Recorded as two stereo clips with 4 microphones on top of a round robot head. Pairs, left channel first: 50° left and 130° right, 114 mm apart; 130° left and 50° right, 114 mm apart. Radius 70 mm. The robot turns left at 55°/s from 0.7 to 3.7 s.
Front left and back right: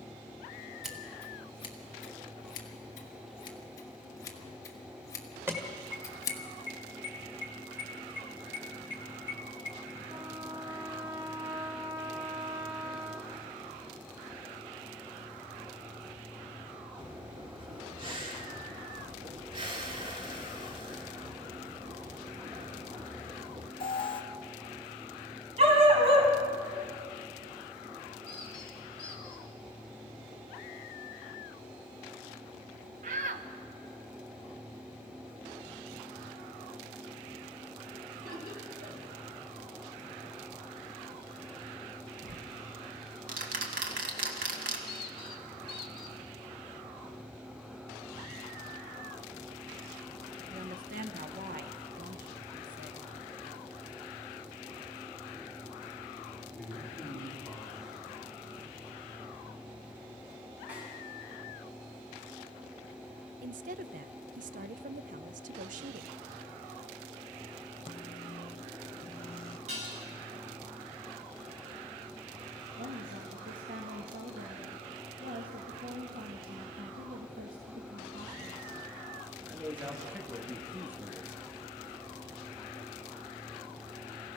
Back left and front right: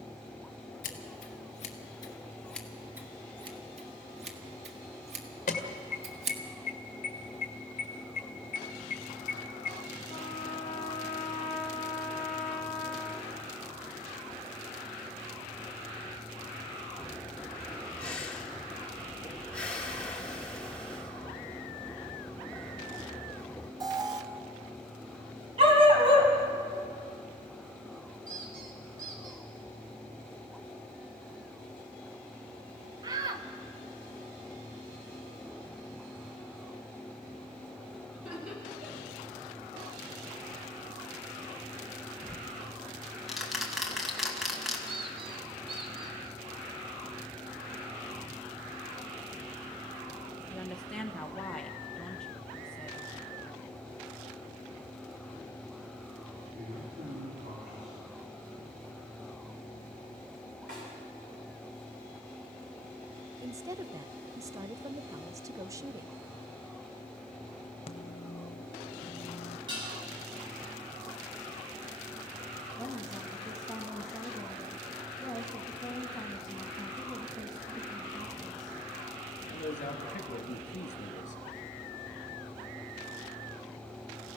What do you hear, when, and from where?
0.8 s scissors: 145° left, 1.9 m; by 6.4 s 15° right, 1.9 m
5.5 s an alarm: 160° left, 1.9 m
10.1 s a trumpet: 175° right, 2 m
17.0 s breathing: 150° right, 1.5 m
23.8 s an alarm: 5° left, 1.4 m
25.6 s a dog barking: 95° right, 3 m
28.3 s a squeak: 30° right, 2.5 m
33.0 s a shout: 105° right, 1.2 m
38.1 s laughter: 130° right, 5.5 m
42.2 s ticking: 135° right, 1.9 m
44.9 s a squeak: straight ahead, 1.8 m
50.5 s a woman speaking: 145° right, 1.5 m
56.6 s a man speaking: 40° right, 6 m
60.7 s a snare drum: 55° right, 7 m
63.4 s a woman speaking: 115° right, 0.5 m
67.9 s a microwave: 95° left, 0.9 m
69.7 s dishes clattering: 100° right, 7 m
72.8 s a woman speaking: 135° right, 2.5 m
79.5 s a man speaking: 155° left, 3 m